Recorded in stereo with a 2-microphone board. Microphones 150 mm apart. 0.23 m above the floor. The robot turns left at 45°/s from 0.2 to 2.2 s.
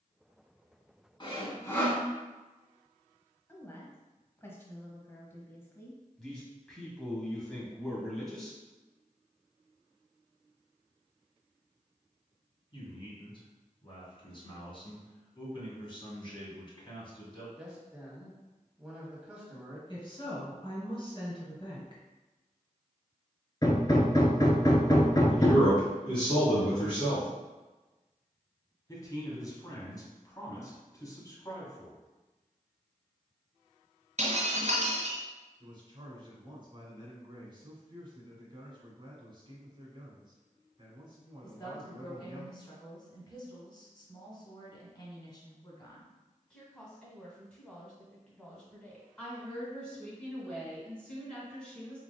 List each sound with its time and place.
1.2 s sawing: 40° left, 1.1 m; by 2.0 s 5° left, 1.1 m
3.5 s a woman speaking: 15° left (ahead or behind), 1.0 m
6.2 s a man speaking: 5° left (ahead or behind), 1.6 m
12.7 s a man speaking: 35° left (ahead or behind), 1.7 m
17.6 s a man speaking: 5° right (ahead or behind), 1.4 m
19.9 s a woman speaking: 40° left (ahead or behind), 1.8 m
23.6 s hammering: 30° left (ahead or behind), 0.8 m
25.3 s a man speaking: 35° left (ahead or behind), 1.7 m
28.9 s a man speaking: 25° left (ahead or behind), 1.3 m
34.2 s breaking glass: 55° right (ahead or behind), 1.4 m
35.6 s a man speaking: 35° right (ahead or behind), 1.6 m
41.4 s a woman speaking: 30° left (ahead or behind), 1.6 m
46.5 s a woman speaking: 10° left (ahead or behind), 1.7 m
49.2 s a woman speaking: 5° left (ahead or behind), 1.7 m